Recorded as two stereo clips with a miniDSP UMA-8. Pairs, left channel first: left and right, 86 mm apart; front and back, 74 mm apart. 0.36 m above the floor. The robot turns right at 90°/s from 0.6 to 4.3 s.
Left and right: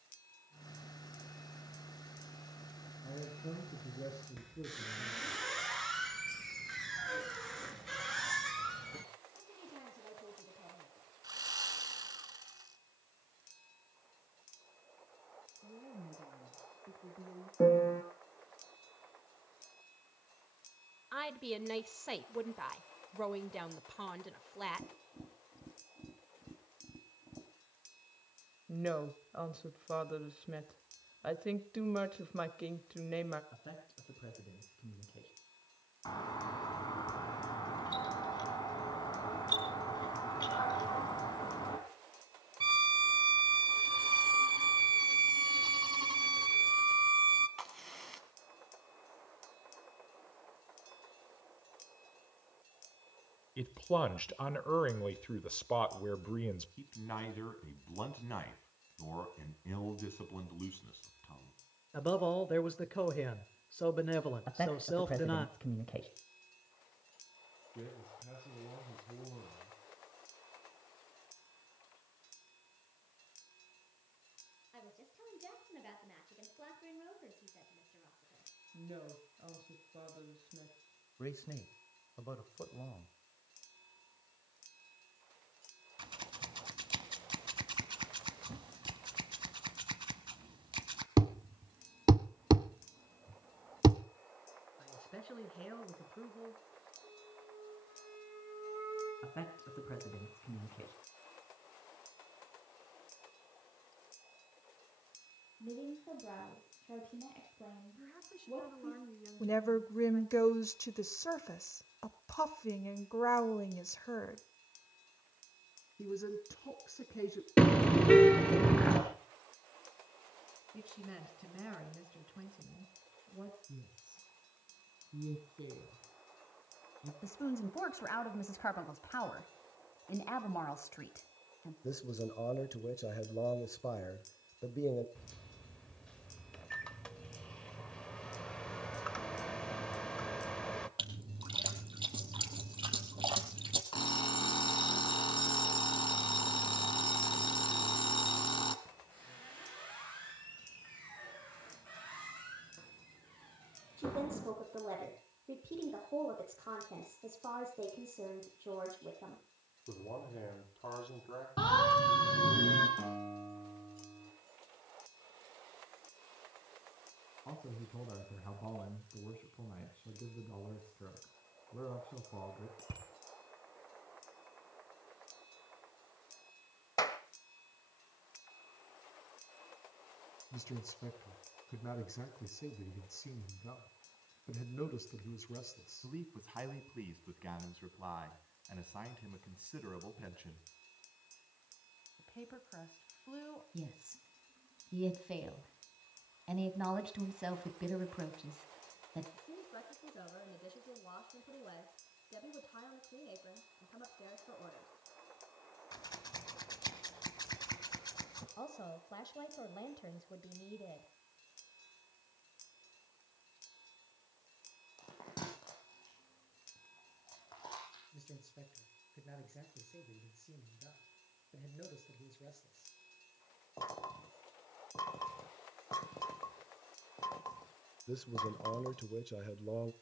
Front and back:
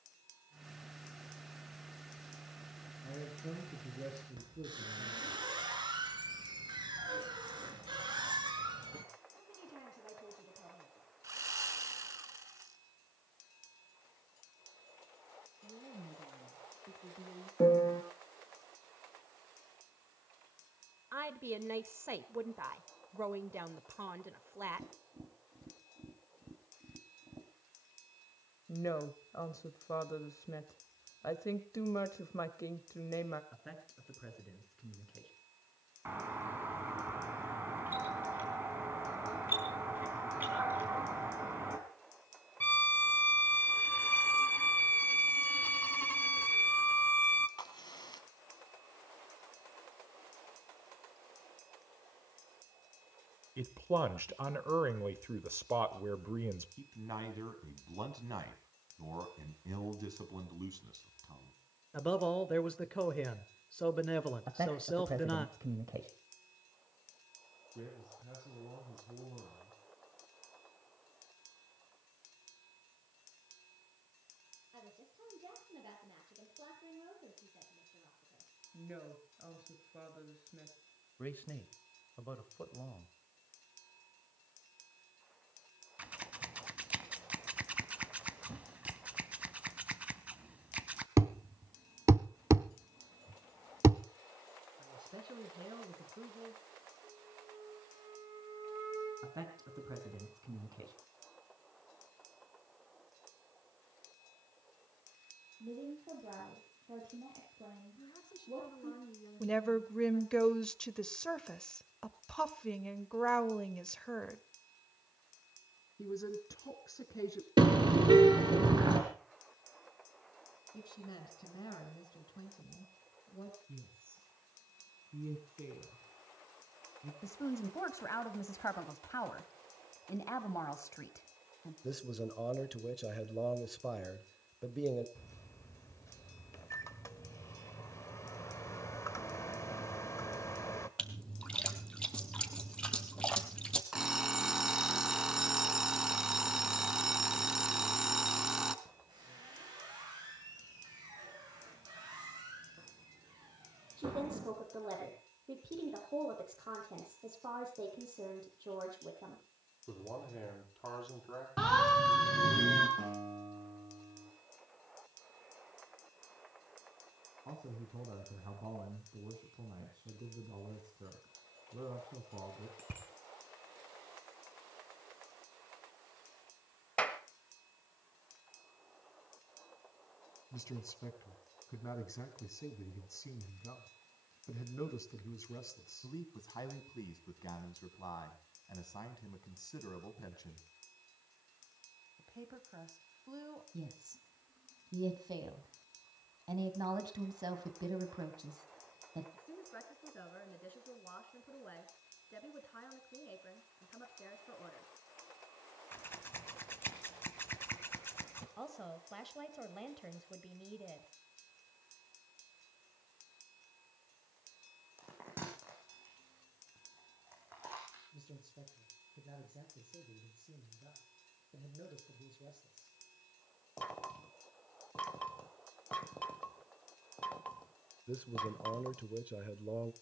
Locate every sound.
3.0 s a man speaking: 40° left, 4.5 m; by 5.4 s 155° left, 4.5 m
4.4 s a squeak: 175° left, 2.5 m
9.3 s a woman speaking: 145° right, 7.5 m
11.2 s sawing: 135° right, 0.9 m
15.6 s a woman speaking: 145° right, 4 m
17.6 s a piano: 35° left, 2.5 m
21.1 s a woman speaking: straight behind, 0.9 m
24.8 s tapping: 170° right, 1.8 m
28.7 s a woman speaking: 15° right, 1.2 m
33.5 s a man speaking: 85° left, 4.5 m
36.0 s a doorbell: 120° left, 4 m
42.6 s a violin: 65° right, 0.6 m
47.6 s a crack: straight ahead, 2 m
53.6 s a man speaking: 155° left, 0.9 m
56.8 s a man speaking: 150° left, 2.5 m
61.9 s a man speaking: 45° left, 0.8 m
64.5 s a man speaking: 160° left, 1.4 m
67.8 s a man speaking: 160° left, 7 m
74.7 s a woman speaking: straight behind, 6.5 m
78.7 s a woman speaking: 105° right, 5 m
81.2 s a man speaking: 50° left, 1.7 m
86.0 s scissors: 110° right, 0.7 m
91.2 s a thud: 130° right, 0.7 m
94.8 s a man speaking: 165° left, 3.5 m
97.0 s a flute: 150° right, 9 m
99.2 s a man speaking: 150° left, 4.5 m
105.6 s a woman speaking: 160° left, 7.5 m
108.0 s a woman speaking: 10° left, 5 m
109.4 s a woman speaking: 70° left, 1.1 m
116.0 s a woman speaking: 40° left, 3.5 m
117.6 s a car horn: 165° left, 4 m
120.7 s a woman speaking: 10° right, 4.5 m
123.7 s a woman speaking: 125° right, 7.5 m
127.2 s a woman speaking: 40° left, 2.0 m
131.8 s a man speaking: 90° left, 1.8 m
135.2 s a microwave: 15° left, 0.9 m
141.0 s a splash: 80° right, 1.7 m
143.9 s an alarm clock: 95° left, 1.3 m
148.8 s a squeak: 160° left, 6.5 m
154.0 s a woman speaking: 150° right, 9.5 m
159.9 s a man speaking: 85° left, 9.5 m
161.6 s a siren: 80° left, 4.5 m; by 162.9 s 90° left, 6 m
163.0 s a guitar: 160° left, 7 m
167.4 s a man speaking: 160° left, 3 m
172.8 s a bicycle bell: 120° right, 2.5 m
177.0 s a clap: 65° left, 1.4 m
180.5 s a man speaking: 40° left, 3.5 m
186.0 s a man speaking: 20° right, 3 m
192.2 s a woman speaking: 155° left, 2.5 m
193.7 s a woman speaking: 170° right, 2.5 m
199.3 s a woman speaking: 65° left, 3.5 m
205.9 s scissors: 55° left, 1.3 m
208.6 s a woman speaking: 85° left, 1.9 m
215.0 s a bell: 120° left, 8 m
218.1 s a man speaking: 175° left, 7.5 m
223.8 s knocking: 65° left, 1.3 m
228.1 s a man speaking: 175° right, 0.8 m